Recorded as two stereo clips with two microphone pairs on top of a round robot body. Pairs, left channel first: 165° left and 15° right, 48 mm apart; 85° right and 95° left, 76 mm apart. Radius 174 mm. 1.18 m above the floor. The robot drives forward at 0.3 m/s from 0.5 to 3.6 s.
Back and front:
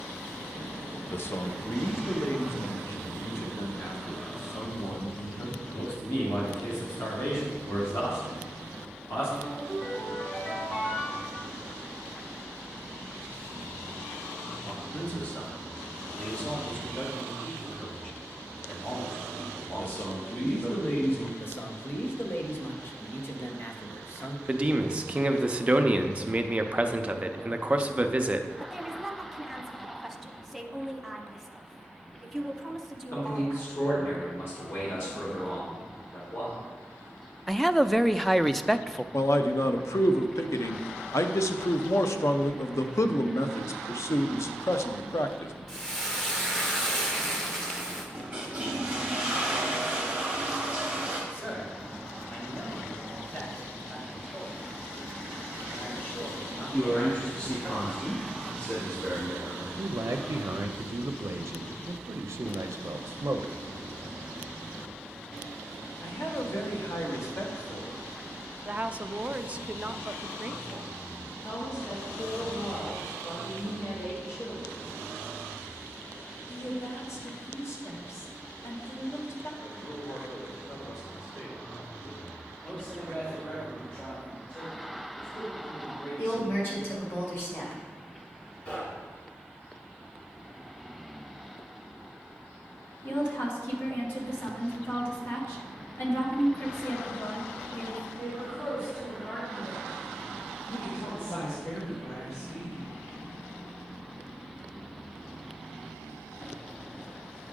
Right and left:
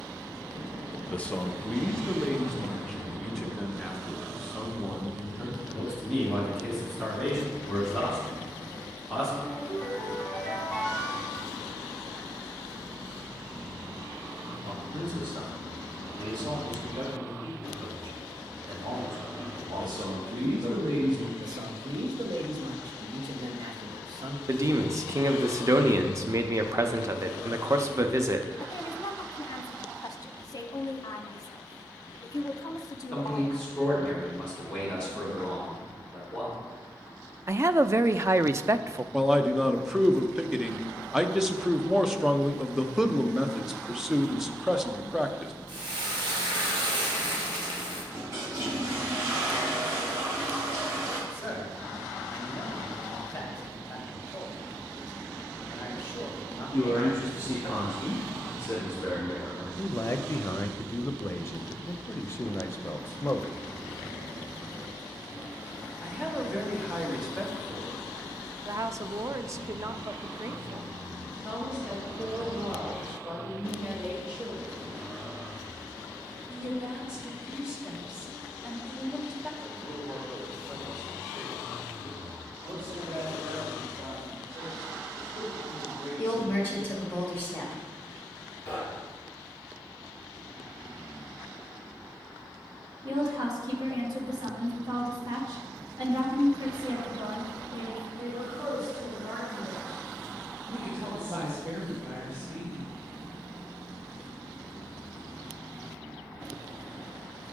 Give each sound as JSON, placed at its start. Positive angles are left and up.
{"t": 1.1, "sound": "a man speaking", "azimuth_deg": -155, "distance_m": 0.6}
{"t": 5.7, "sound": "a man speaking", "azimuth_deg": -175, "distance_m": 3.0}
{"t": 9.4, "sound": "a ringtone", "azimuth_deg": -145, "distance_m": 3.0}
{"t": 14.6, "sound": "a man speaking", "azimuth_deg": 115, "distance_m": 2.5}
{"t": 19.8, "sound": "a man speaking", "azimuth_deg": 120, "distance_m": 1.6}
{"t": 21.4, "sound": "a man speaking", "azimuth_deg": 120, "distance_m": 1.0}
{"t": 24.5, "sound": "a man speaking", "azimuth_deg": 50, "distance_m": 0.7}
{"t": 28.6, "sound": "a woman speaking", "azimuth_deg": -105, "distance_m": 0.9}
{"t": 33.1, "sound": "a man speaking", "azimuth_deg": -160, "distance_m": 3.5}
{"t": 37.5, "sound": "a man speaking", "azimuth_deg": 85, "distance_m": 0.5}
{"t": 39.1, "sound": "a man speaking", "azimuth_deg": 180, "distance_m": 0.6}
{"t": 45.7, "sound": "frying", "azimuth_deg": 90, "distance_m": 1.2}
{"t": 48.1, "sound": "a toilet flushing", "azimuth_deg": 50, "distance_m": 1.2}
{"t": 51.3, "sound": "a man speaking", "azimuth_deg": -140, "distance_m": 1.8}
{"t": 56.7, "sound": "a man speaking", "azimuth_deg": -130, "distance_m": 2.5}
{"t": 59.8, "sound": "a man speaking", "azimuth_deg": -25, "distance_m": 0.5}
{"t": 66.0, "sound": "a man speaking", "azimuth_deg": 180, "distance_m": 1.2}
{"t": 68.7, "sound": "a woman speaking", "azimuth_deg": 50, "distance_m": 0.5}
{"t": 71.4, "sound": "a woman speaking", "azimuth_deg": 170, "distance_m": 2.0}
{"t": 76.5, "sound": "a woman speaking", "azimuth_deg": 175, "distance_m": 1.6}
{"t": 79.6, "sound": "a man speaking", "azimuth_deg": 175, "distance_m": 2.5}
{"t": 82.6, "sound": "a man speaking", "azimuth_deg": 115, "distance_m": 2.5}
{"t": 86.2, "sound": "a woman speaking", "azimuth_deg": -150, "distance_m": 2.5}
{"t": 88.7, "sound": "knocking", "azimuth_deg": -135, "distance_m": 3.0}
{"t": 93.0, "sound": "a woman speaking", "azimuth_deg": 125, "distance_m": 2.0}
{"t": 98.2, "sound": "a woman speaking", "azimuth_deg": -175, "distance_m": 3.0}
{"t": 100.7, "sound": "a woman speaking", "azimuth_deg": 160, "distance_m": 1.4}